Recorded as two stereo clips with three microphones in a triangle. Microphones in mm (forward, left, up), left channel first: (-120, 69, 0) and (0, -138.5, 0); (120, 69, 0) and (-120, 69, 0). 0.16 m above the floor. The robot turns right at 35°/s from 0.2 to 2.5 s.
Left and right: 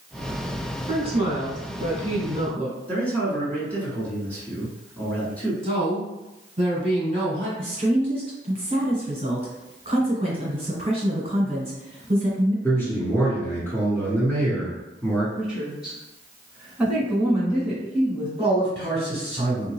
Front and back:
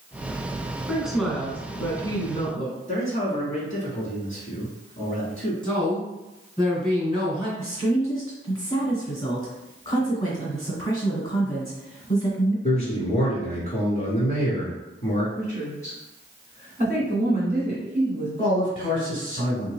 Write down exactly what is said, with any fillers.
Frank smiled, but he did not look. There is, however, a great difficulty in this view, or that too. So, there being no hunt. The strangest and saddest result, consequent on the suppression of the convents, was that Thursday morning I called on the mayor, Mark Richards. I think the woman did it. He was. Paul of Tarsus silent.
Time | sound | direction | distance
0.9 | a woman speaking | 100° right | 1.4 m
2.9 | a man speaking | 40° left | 1.7 m
5.6 | a woman speaking | 80° right | 1.6 m
7.6 | a woman speaking | 45° right | 1.7 m
12.6 | a man speaking | 45° left | 1.8 m
15.4 | a woman speaking | 25° left | 1.9 m
18.4 | a man speaking | 30° right | 1.4 m